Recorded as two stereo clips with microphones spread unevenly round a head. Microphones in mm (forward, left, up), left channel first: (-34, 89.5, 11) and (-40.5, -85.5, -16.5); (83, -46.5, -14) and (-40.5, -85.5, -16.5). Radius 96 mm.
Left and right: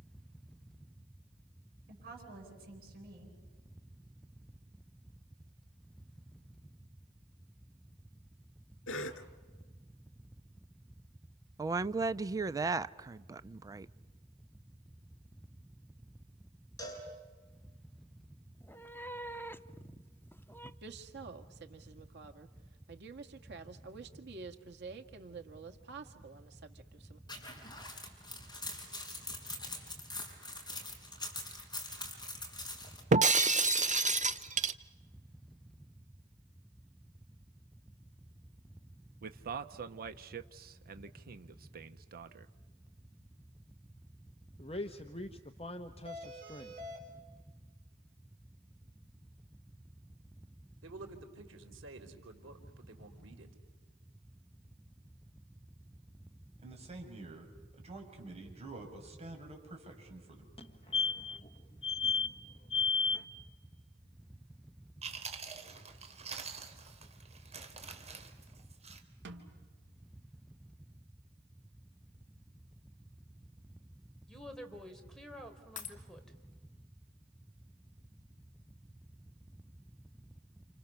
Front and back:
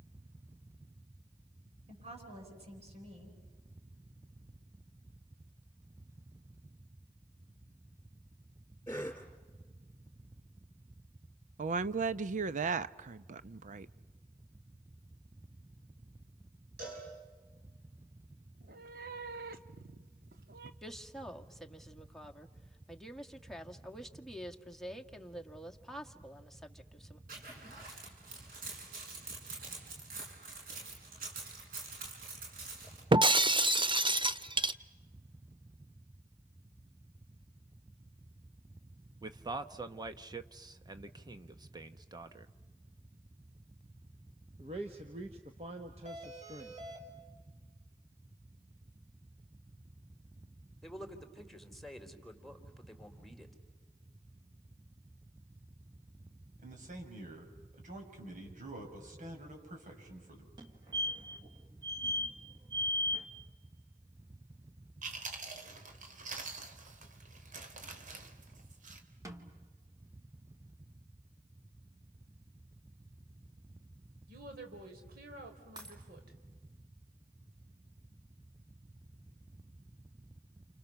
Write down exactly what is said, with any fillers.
Impossible as it seems to me. Oh, I'm glad to hear that, cried Button Bright. Just so, said Missus Micawber. My dear Mister Traddles, I wish to be as prosaic and literal as possible on the subject of some... With thoughts on white ships and the king of Spain's daughter. The race had reached the final test of strength. They will look at the pictures and say it is a good book, but they won't read it. In the same year, a joint committee drew up a standard of perfection for the... You other boys, clear out from underfoot.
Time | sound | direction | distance
1.9 | a woman speaking | 125° right | 9.5 m
8.9 | a cough | 100° left | 2.5 m
11.6 | a woman speaking | 155° right | 0.8 m
16.8 | a cowbell | 160° left | 9 m
18.6 | a cat meowing | 165° left | 1.0 m
20.8 | a woman speaking | 70° right | 2 m
27.3 | a zipper | 155° left | 6 m
33.1 | breaking glass | 130° right | 0.7 m
39.2 | a man speaking | 110° right | 1.1 m
44.6 | a man speaking | 145° left | 1.2 m
46.0 | a doorbell | 130° right | 6.5 m
50.8 | a man speaking | 70° right | 4 m
56.6 | a man speaking | 145° right | 7 m
60.6 | a fire alarm | 145° left | 1.9 m
65.0 | chewing | 145° right | 3.5 m
69.2 | a snare drum | 100° right | 3.5 m
74.3 | a woman speaking | 175° left | 4 m
75.8 | breaking glass | 130° left | 3 m